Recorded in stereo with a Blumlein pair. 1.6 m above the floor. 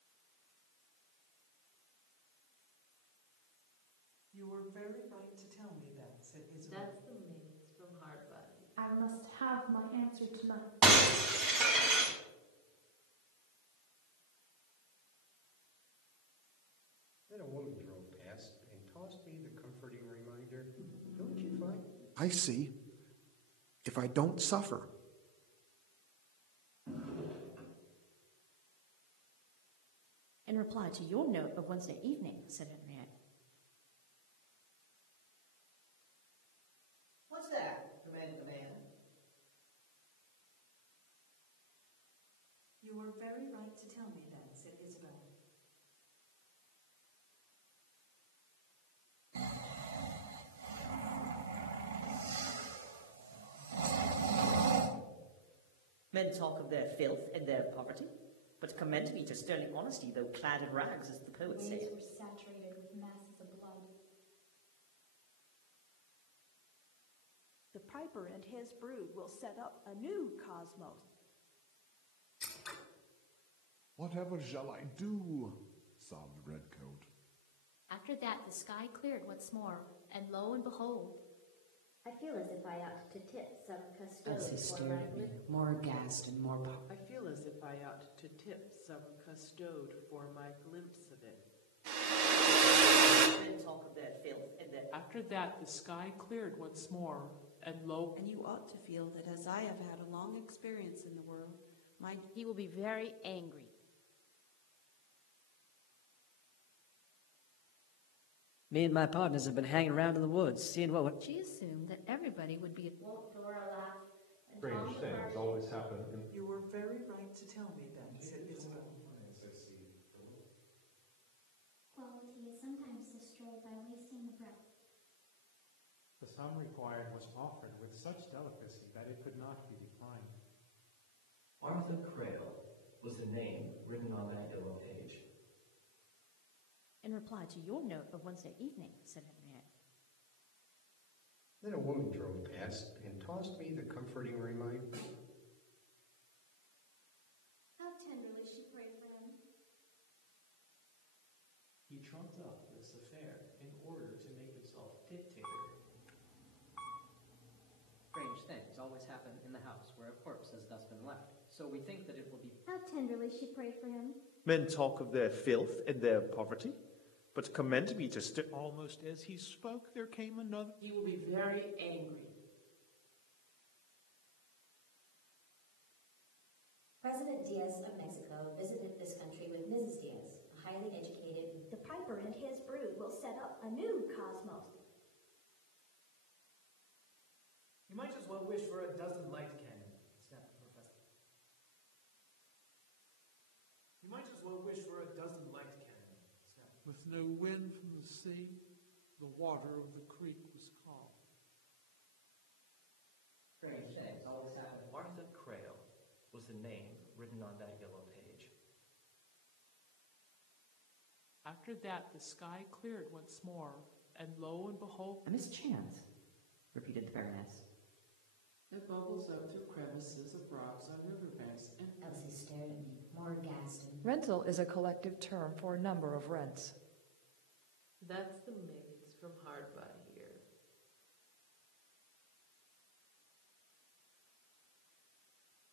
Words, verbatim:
You were very right to tell me that, said Isabel. That's the maze from Hardbody. I must have my answer tonight. Then a woman drove past and tossed me the comforting reminder, don't you find? I see. If I don't suffer. In reply to your note of Wednesday evening, said Henriette. What's that? Demanded the man. You were very right to tell me that, said Isabel. Men talk of their filth and their poverty, but commend me to sterling honesty, though clad in rags, as the poet said. Waves were saturated with masses of blood. The piper and his brood will set up a new cosmos. Whatever shall I do? Sobbed Redcoat. After that, the sky cleared once more, and lo and behold, I feel as if I ought to tip some custode. Elsie stared at me, more aghast and more pop. I feel as if I ought to tip some custode for my glimpse of it. Men talk of their filth, and then after that the sky cleared once more, and lo. And you ought to feel that as I have had a long experience in the world, my he will be very angry. Me and my partners have been hanging around in the woods, seeing what would... She assumed that everybody would be... Won't Dora laugh? Strange things always happen. In... You were very right to tell me that, said Isabel. Quality is sometimes destroyed by wasting the breath. The sum required was offered with such delicacy that it could not be declined. Arthur Crail was the name written on that yellow page. In reply to your note of Wednesday evening, said Henriette. Then a woman drove past and tossed me the comforting reminder. How tenderly she prayed for him. He trumped up this affair in order to make himself dictator. Strange things always happen in the house where a corpse has thus been left, so we think that it will be... How tenderly she prayed for him. Men talk of their filth and their poverty, but commend me to st- Almost as he spoke, there came another... He will be very angry. President Diaz of Mexico visited this country with Missus Diaz, a highly educated... The piper and his brood will set up a new cosmos. You might as well wish for a dozen light cannons, snapped the professor. You might as well wish for a dozen light cannons. With no wind from the sea, the water of the creek was calm. Strange things always happen. Arthur Crail was the name written on that yellow page. After that, the sky cleared once more, and lo and behold... A mischance, repeated the Baroness. It bubbles up through crevices of rocks on riverbanks, and Elsie stared at me, more aghast. Rental is a collective term for a number of rents. That's the maze from Hardbody here.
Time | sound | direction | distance
4.3 | a woman speaking | 30° right | 5.5 m
6.6 | a woman speaking | 5° right | 6 m
8.8 | a woman speaking | 65° right | 1.0 m
10.8 | breaking glass | 30° right | 5 m
17.3 | a man speaking | straight ahead | 3.5 m
20.8 | a phone buzzing | 20° left | 2 m
22.2 | a man speaking | 35° right | 0.7 m
26.9 | a drawer | 25° right | 6.5 m
30.5 | a woman speaking | 50° right | 0.8 m
37.3 | a man speaking | 65° right | 5 m
42.8 | a woman speaking | 55° right | 3 m
49.4 | snoring | 65° right | 1.1 m
56.1 | a man speaking | 55° right | 1.0 m
61.5 | a woman speaking | 35° right | 5 m
67.7 | a woman speaking | 20° left | 1.2 m
72.4 | scissors | 10° left | 4 m
74.0 | a man speaking | 15° right | 0.7 m
77.9 | a woman speaking | 60° left | 0.9 m
82.0 | a woman speaking | 10° left | 2.5 m
84.3 | a woman speaking | 65° right | 1.2 m
86.9 | a woman speaking | 35° left | 1.9 m
91.9 | a hair dryer | 45° right | 1.8 m
93.4 | a man speaking | 50° right | 2 m
94.9 | a woman speaking | 20° left | 1.5 m
98.2 | a woman speaking | 60° left | 1.0 m
102.3 | a woman speaking | 30° left | 0.5 m
108.7 | a man speaking | 35° left | 0.6 m
111.2 | a woman speaking | 55° left | 0.7 m
113.0 | a woman speaking | 50° right | 3.5 m
114.6 | a man speaking | 10° right | 2.5 m
116.3 | a woman speaking | 40° right | 2.5 m
118.0 | a man speaking | 60° right | 3 m
121.9 | a woman speaking | 10° right | 6.5 m
126.2 | a man speaking | 60° left | 0.8 m
131.6 | a man speaking | 70° right | 6 m
137.0 | a woman speaking | 35° left | 0.7 m
141.6 | a man speaking | 10° left | 3.5 m
144.9 | a snare drum | 65° right | 4 m
147.8 | a woman speaking | 65° right | 1.7 m
151.9 | a man speaking | 20° right | 6.5 m
155.4 | a camera shutter | 5° left | 2.5 m
158.2 | a man speaking | 15° right | 2 m
162.7 | a woman speaking | 30° left | 1.4 m
164.5 | a man speaking | 20° left | 0.9 m
168.5 | a man speaking | 25° left | 0.7 m
170.8 | a woman speaking | 60° right | 1.9 m
177.0 | a woman speaking | 60° right | 3.5 m
181.7 | a woman speaking | 5° right | 3 m
187.9 | a man speaking | 20° right | 3 m
194.0 | a man speaking | 55° right | 1.8 m
196.8 | a man speaking | 65° right | 0.6 m
203.6 | a man speaking | 70° right | 1.7 m
204.9 | a man speaking | 5° right | 2.5 m
211.4 | a woman speaking | 10° left | 1.1 m
215.3 | a man speaking | 60° right | 0.7 m
218.7 | a woman speaking | 60° right | 1.4 m
222.0 | a woman speaking | 45° right | 4 m
224.0 | a woman speaking | 45° right | 0.9 m
228.0 | a woman speaking | 30° right | 2.5 m